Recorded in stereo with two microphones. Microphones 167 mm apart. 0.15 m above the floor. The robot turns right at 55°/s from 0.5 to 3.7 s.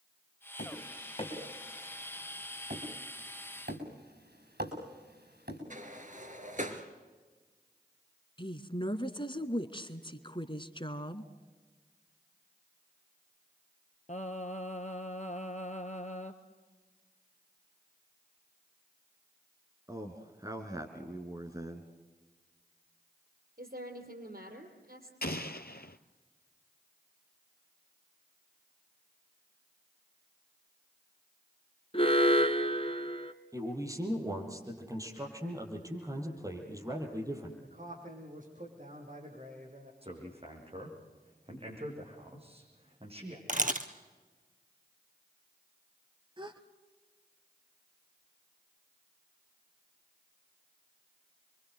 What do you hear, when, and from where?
0.6 s tapping: 70° left (ahead or behind), 6 m; by 5.6 s 75° right (ahead or behind), 6 m
5.7 s a sliding door: 50° right (ahead or behind), 2.5 m
8.4 s a woman speaking: 30° left (ahead or behind), 1.3 m
14.1 s singing: 45° left (ahead or behind), 1.5 m
19.9 s a man speaking: 20° right (ahead or behind), 2 m
23.6 s a woman speaking: 65° right (ahead or behind), 4 m
25.2 s an explosion: 70° left (ahead or behind), 1.1 m
31.9 s an alarm: 35° left (ahead or behind), 1.1 m
33.5 s a man speaking: 20° right (ahead or behind), 5.5 m
37.6 s a man speaking: 50° right (ahead or behind), 7.5 m
40.0 s a man speaking: 35° right (ahead or behind), 8 m
43.5 s a camera shutter: 55° right (ahead or behind), 1.5 m
46.4 s a gasp: 30° right (ahead or behind), 1.4 m